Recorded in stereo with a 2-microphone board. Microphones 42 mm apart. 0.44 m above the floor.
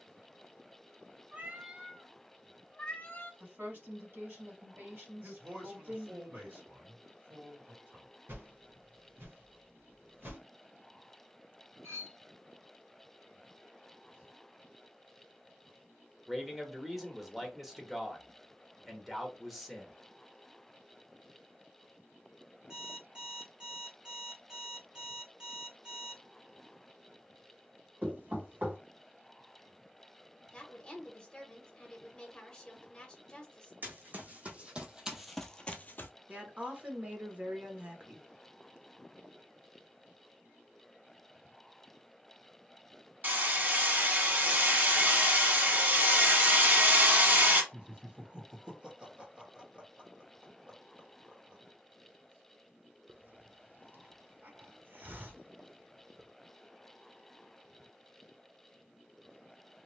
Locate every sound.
1.3 s a cat meowing: 45° right (ahead or behind), 0.7 m; by 3.3 s 45° left (ahead or behind), 0.9 m
3.4 s a woman speaking: 60° right (ahead or behind), 2 m
5.2 s a man speaking: 50° right (ahead or behind), 1.8 m
8.3 s a whoosh: 55° right (ahead or behind), 1.0 m
11.8 s cutlery clinking: 65° right (ahead or behind), 2.0 m
16.3 s a man speaking: centre (ahead or behind), 1.0 m
22.7 s an alarm clock: 25° right (ahead or behind), 1.3 m
28.0 s knocking: 45° right (ahead or behind), 1.5 m
30.5 s a woman speaking: 20° left (ahead or behind), 1.0 m
33.8 s running footsteps: 45° right (ahead or behind), 1.6 m; by 36.1 s 50° left (ahead or behind), 0.8 m
36.3 s a woman speaking: 30° right (ahead or behind), 0.8 m
43.2 s hammering: 45° right (ahead or behind), 1.0 m
47.7 s laughter: 25° right (ahead or behind), 0.8 m
53.1 s a hiss: 50° right (ahead or behind), 0.6 m